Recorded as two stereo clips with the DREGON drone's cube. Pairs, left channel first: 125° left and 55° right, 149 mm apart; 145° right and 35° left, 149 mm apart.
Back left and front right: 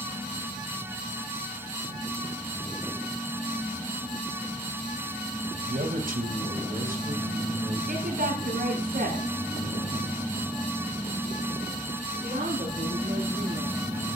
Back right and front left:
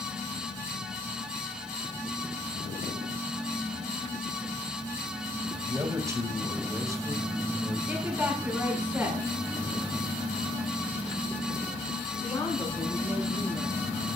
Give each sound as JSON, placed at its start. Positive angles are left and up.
{"t": 5.7, "sound": "a man speaking", "azimuth_deg": -35, "distance_m": 3.0}
{"t": 7.9, "sound": "a woman speaking", "azimuth_deg": -45, "distance_m": 6.5}
{"t": 12.1, "sound": "a woman speaking", "azimuth_deg": -80, "distance_m": 4.5}